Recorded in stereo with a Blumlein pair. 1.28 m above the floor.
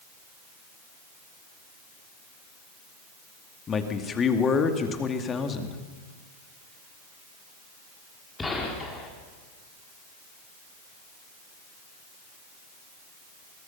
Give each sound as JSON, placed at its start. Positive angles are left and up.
{"t": 3.7, "sound": "a man speaking", "azimuth_deg": 20, "distance_m": 2.5}
{"t": 8.4, "sound": "a gunshot", "azimuth_deg": 15, "distance_m": 4.0}